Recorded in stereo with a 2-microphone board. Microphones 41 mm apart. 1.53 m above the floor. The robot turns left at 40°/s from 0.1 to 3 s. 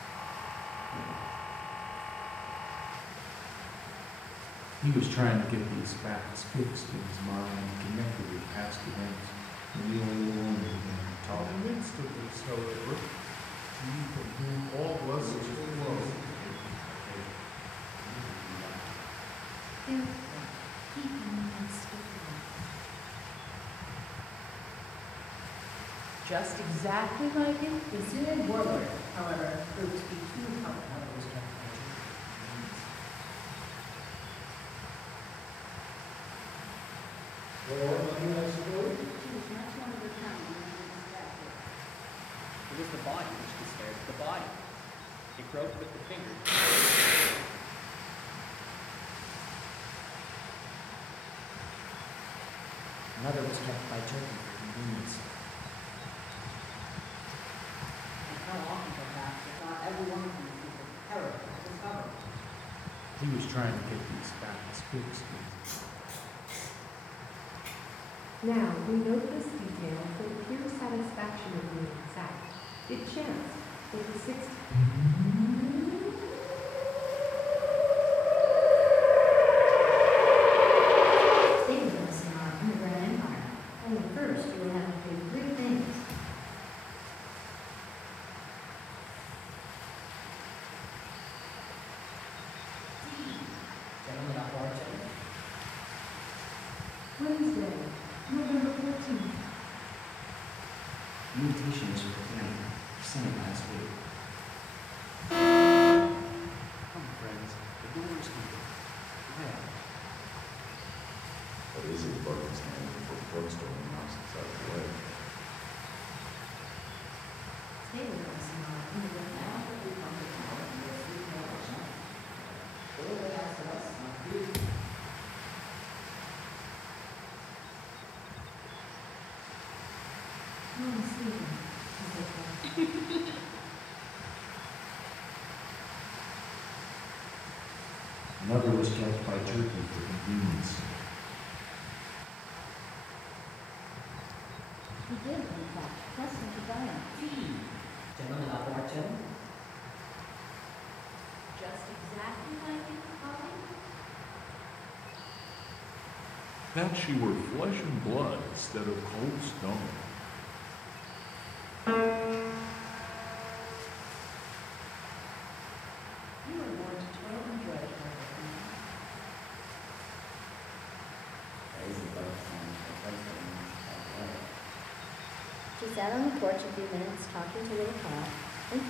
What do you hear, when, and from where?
4.8 s a man speaking: 65° right (ahead or behind), 1.0 m
11.3 s a man speaking: 50° right (ahead or behind), 1.0 m
15.2 s a man speaking: 60° left (ahead or behind), 1.6 m
19.9 s a woman speaking: 10° right (ahead or behind), 1.1 m
26.2 s a woman speaking: 65° right (ahead or behind), 0.7 m
27.9 s a woman speaking: 25° left (ahead or behind), 3.5 m
30.8 s a man speaking: 50° left (ahead or behind), 1.3 m
37.6 s a man speaking: 65° left (ahead or behind), 3 m
39.2 s a woman speaking: 65° left (ahead or behind), 1.8 m
42.7 s a man speaking: 30° left (ahead or behind), 0.7 m
46.5 s tearing paper: 40° right (ahead or behind), 2 m
53.2 s a man speaking: 50° left (ahead or behind), 0.7 m
58.3 s a man speaking: 70° left (ahead or behind), 3 m
63.2 s a man speaking: 85° right, 0.7 m
65.6 s tape being pulled: 25° left (ahead or behind), 3.5 m
68.4 s a woman speaking: 70° left (ahead or behind), 0.9 m
74.7 s a whoosh: 70° left (ahead or behind), 2.5 m
81.6 s a woman speaking: 80° left, 2.5 m
86.1 s a thud: 10° right (ahead or behind), 2.5 m
93.0 s a man speaking: 75° left (ahead or behind), 3 m
97.2 s a woman speaking: 40° right (ahead or behind), 3 m
101.3 s a man speaking: 5° left (ahead or behind), 2.5 m
105.3 s an alarm: 25° left (ahead or behind), 3.5 m
106.9 s a man speaking: 15° left (ahead or behind), 0.7 m
111.7 s a man speaking: 20° left (ahead or behind), 1.0 m
117.8 s a woman speaking: 55° left (ahead or behind), 1.4 m
119.3 s a man speaking: 45° left (ahead or behind), 1.9 m
124.5 s a thud: 10° right (ahead or behind), 0.8 m
130.8 s a woman speaking: 35° right (ahead or behind), 2.5 m
132.6 s laughter: 35° left (ahead or behind), 0.8 m
138.4 s a man speaking: 70° right (ahead or behind), 0.9 m
145.1 s a woman speaking: 65° left (ahead or behind), 0.5 m
147.1 s a man speaking: 35° right (ahead or behind), 1.4 m
151.6 s a woman speaking: 35° right (ahead or behind), 1.5 m
156.7 s a man speaking: 45° left (ahead or behind), 0.6 m
161.9 s a piano: 50° right (ahead or behind), 1.1 m
166.4 s a woman speaking: 5° right (ahead or behind), 2.5 m
171.7 s a man speaking: 20° right (ahead or behind), 1.8 m
175.8 s a woman speaking: 45° right (ahead or behind), 0.6 m